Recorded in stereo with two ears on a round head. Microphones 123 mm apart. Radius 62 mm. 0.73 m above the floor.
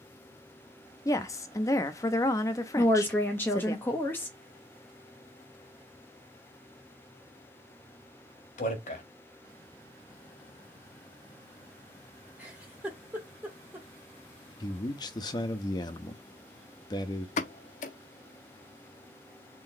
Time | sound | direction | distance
1.1 | a woman speaking | 25° left (ahead or behind) | 0.6 m
2.8 | a woman speaking | 15° left (ahead or behind) | 0.7 m
8.6 | a man speaking | 55° left (ahead or behind) | 1.5 m
12.4 | a giggle | 10° right (ahead or behind) | 1.3 m
14.6 | a man speaking | 30° left (ahead or behind) | 0.6 m
17.4 | a pop | 60° left (ahead or behind) | 0.5 m